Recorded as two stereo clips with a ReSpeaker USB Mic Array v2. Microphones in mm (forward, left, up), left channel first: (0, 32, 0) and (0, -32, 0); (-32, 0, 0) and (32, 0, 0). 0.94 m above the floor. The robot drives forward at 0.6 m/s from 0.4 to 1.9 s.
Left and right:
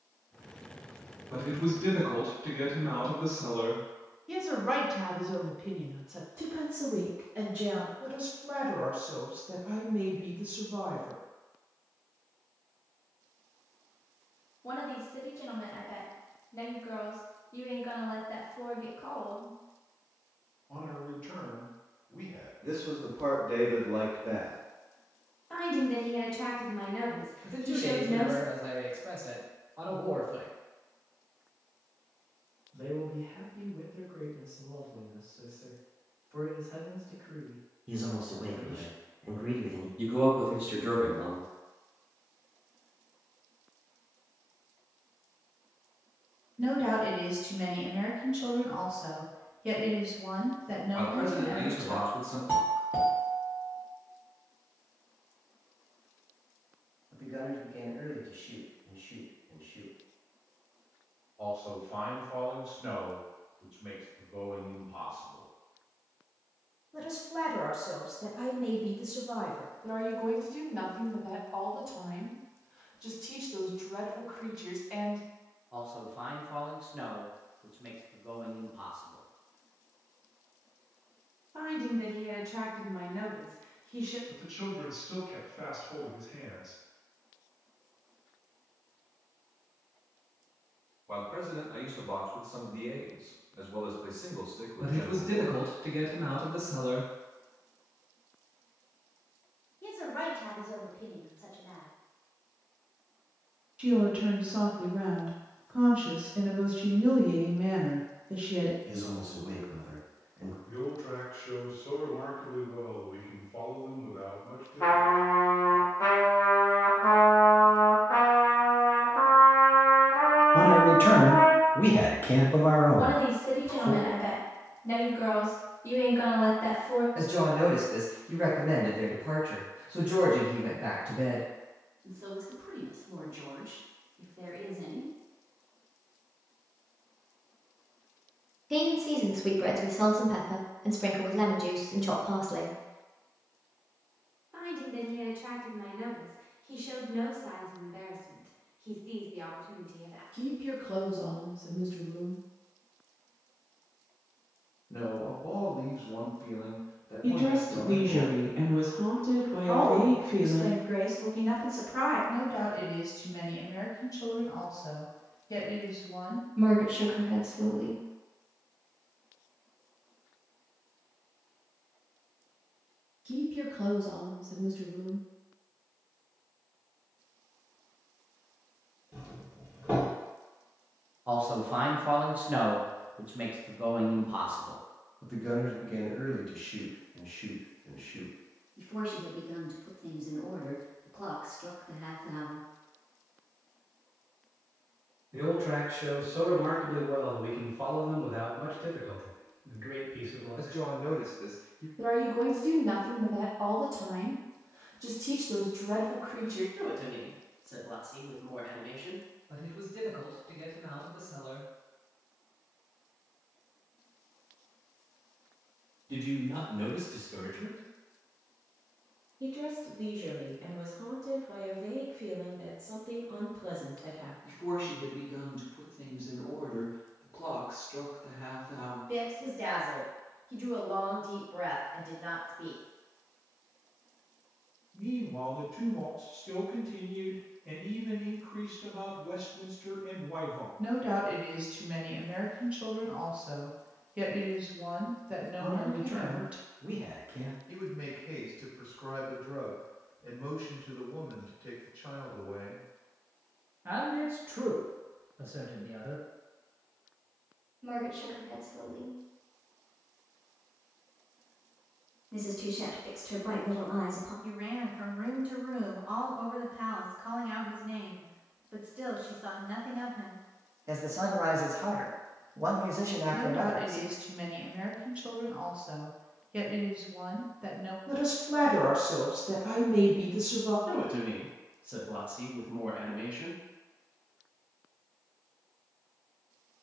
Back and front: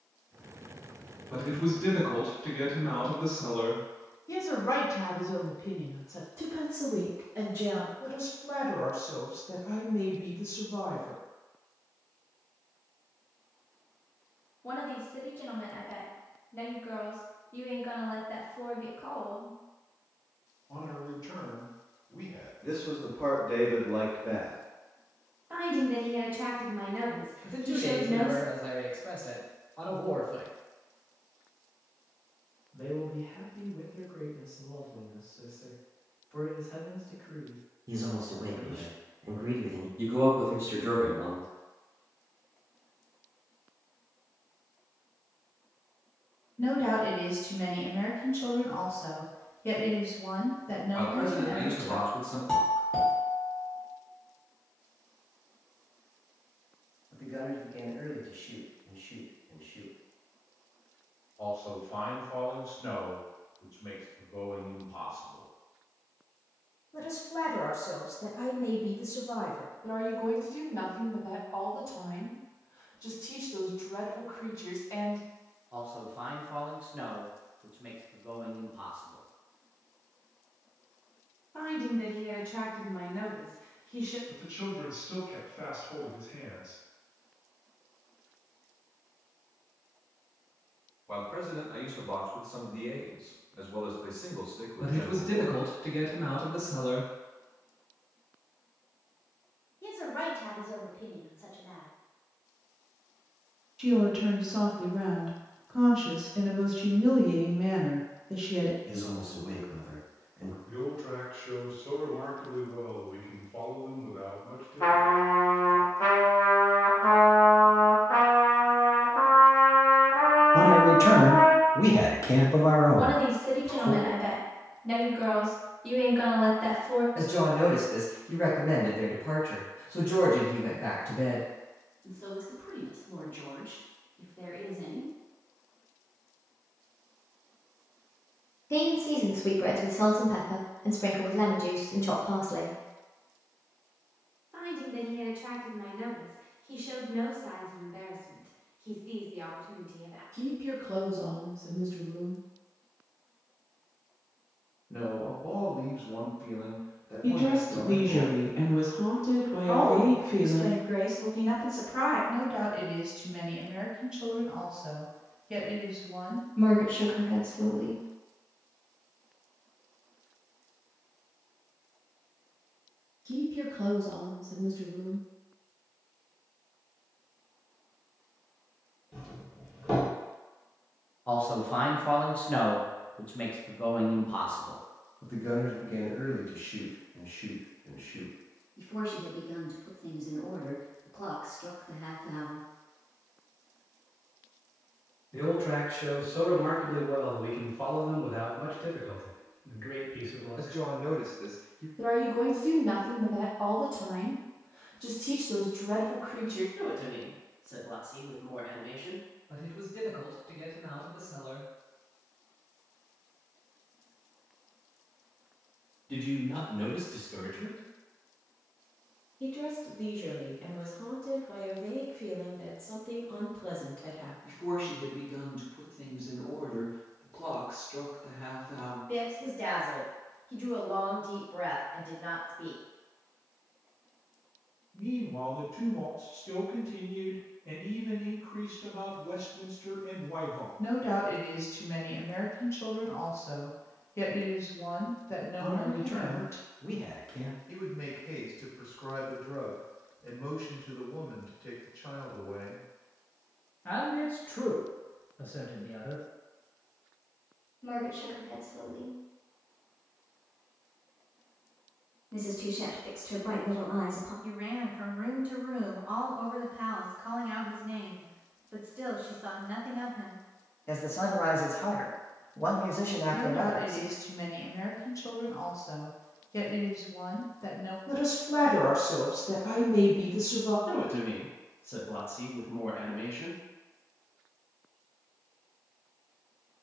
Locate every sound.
1.3 s a man speaking: 90° right, 1.6 m; by 3.8 s 105° right, 1.6 m
4.3 s a woman speaking: 175° right, 0.6 m
6.4 s a woman speaking: 35° right, 0.7 m
8.0 s a woman speaking: 150° right, 0.6 m
14.6 s a woman speaking: 125° left, 0.6 m
20.7 s a man speaking: 155° left, 1.2 m
22.6 s a man speaking: 110° right, 1.4 m
25.5 s a woman speaking: 25° left, 0.9 m
27.4 s a man speaking: 120° right, 0.8 m
32.7 s a man speaking: 110° right, 1.6 m
37.9 s a man speaking: 15° right, 0.5 m
40.0 s a man speaking: 35° right, 1.1 m
46.6 s a woman speaking: 160° right, 0.8 m
50.9 s a man speaking: 115° right, 1.1 m
52.5 s a doorbell: 120° right, 1.0 m
57.1 s a man speaking: 110° right, 1.8 m
61.4 s a man speaking: 165° right, 1.6 m
66.9 s a woman speaking: 170° right, 0.6 m
69.8 s a woman speaking: 170° right, 1.5 m
75.7 s a man speaking: 30° right, 0.6 m
81.5 s a woman speaking: 105° right, 1.6 m
84.3 s a man speaking: straight behind, 1.8 m
91.1 s a man speaking: 105° right, 1.7 m
94.8 s a man speaking: 135° right, 1.1 m
99.8 s a woman speaking: 135° left, 0.9 m
103.8 s a woman speaking: 65° right, 0.5 m
108.8 s a man speaking: 90° right, 1.1 m
110.7 s a man speaking: 125° left, 1.1 m
114.8 s a trumpet: 135° left, 0.7 m
120.5 s a man speaking: 145° left, 0.6 m
123.0 s a woman speaking: 100° left, 1.1 m
127.2 s a woman speaking: 145° right, 1.0 m
132.0 s a woman speaking: 125° right, 1.4 m
138.7 s a woman speaking: straight behind, 0.6 m
144.5 s a woman speaking: 50° right, 1.0 m
150.3 s a woman speaking: 25° right, 0.8 m
154.9 s a man speaking: 120° left, 0.7 m
157.2 s a woman speaking: 140° right, 1.1 m
159.7 s a woman speaking: straight behind, 1.7 m
162.3 s a woman speaking: 80° left, 0.7 m
166.6 s a woman speaking: 150° right, 0.7 m
173.2 s a woman speaking: 20° right, 1.0 m
179.1 s a doorbell: 105° right, 1.4 m
181.3 s a man speaking: 135° right, 0.5 m
185.2 s a man speaking: 170° left, 0.9 m
188.8 s a woman speaking: 165° right, 1.4 m
195.3 s a man speaking: 130° right, 1.7 m
200.6 s a woman speaking: 85° left, 0.6 m
202.0 s a woman speaking: 95° right, 0.7 m
206.8 s a woman speaking: 175° left, 1.7 m
209.5 s a man speaking: 130° right, 1.4 m
216.1 s a man speaking: 110° right, 1.7 m
219.4 s a woman speaking: 110° right, 1.8 m
224.4 s a woman speaking: 130° left, 1.1 m
229.1 s a woman speaking: 130° right, 1.2 m
234.9 s a man speaking: 175° left, 1.1 m
240.8 s a woman speaking: 155° right, 0.7 m
245.6 s a man speaking: 105° right, 0.7 m
247.7 s a man speaking: 150° right, 1.6 m
253.8 s a man speaking: 130° right, 0.6 m
257.8 s a woman speaking: 165° right, 1.8 m
262.3 s a woman speaking: straight behind, 1.8 m
264.4 s a woman speaking: 40° right, 0.6 m
270.9 s a man speaking: 130° right, 0.7 m
273.3 s a woman speaking: 160° right, 0.6 m
278.1 s a woman speaking: 165° right, 0.8 m
280.9 s a woman speaking: 150° right, 0.8 m